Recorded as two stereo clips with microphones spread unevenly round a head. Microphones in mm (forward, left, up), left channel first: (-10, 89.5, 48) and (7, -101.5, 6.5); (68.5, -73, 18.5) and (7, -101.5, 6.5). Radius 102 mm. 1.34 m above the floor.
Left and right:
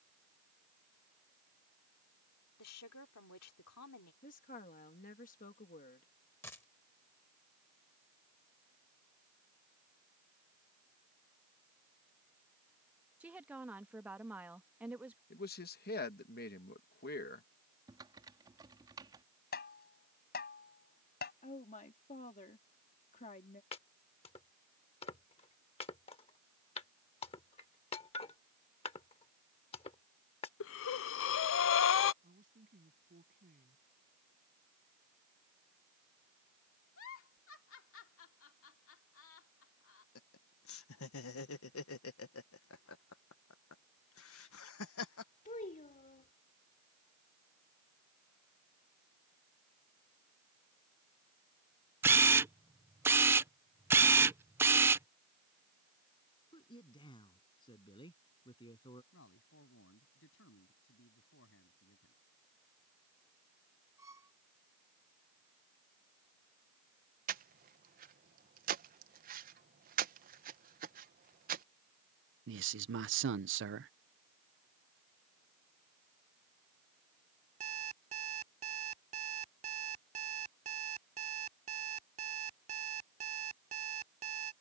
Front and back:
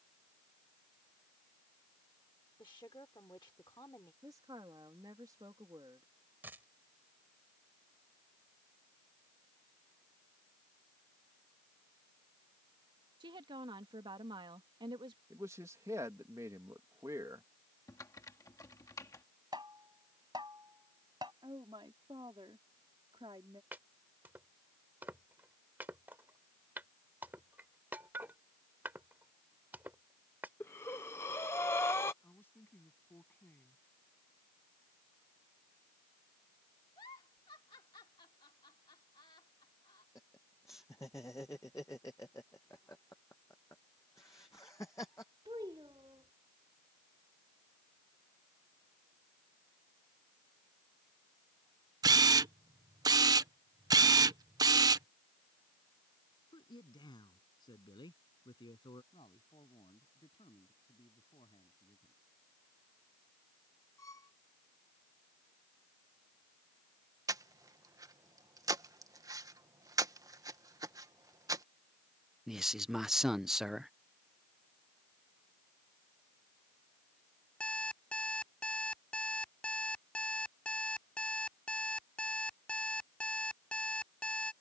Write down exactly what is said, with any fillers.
The sugar from which the common name... Miss Carlyle never spoke a word. She had gone on for about a mile, and it was... It was his head that made him look queer. Oh, my father, cried Miss... I was thinking of poor Cain. Put it down, said Billy, with the authority. Molly, forewarned, determined to be beforehand for your time. This is my son, sir.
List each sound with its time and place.
2.6 s a woman speaking: 90° left
4.2 s a woman speaking: 145° left
6.4 s a dropped coin: 140° left
13.2 s a woman speaking: 170° right
15.3 s a man speaking: 140° left
17.9 s typing on a keyboard: 10° right
19.5 s tapping: 135° left
21.4 s a woman speaking: 150° left
23.7 s chopping: 130° left
30.6 s breathing: 90° left
32.2 s a woman speaking: 30° right
37.0 s a giggle: 70° left
40.1 s laughter: 95° left
45.5 s a child speaking: 145° left
52.0 s a camera shutter: 160° right
56.5 s a man speaking: 30° left
59.1 s a man speaking: 65° left
64.0 s a violin: 5° right
67.3 s breathing: 125° right
72.5 s a man speaking: 75° right
77.6 s an alarm clock: 25° right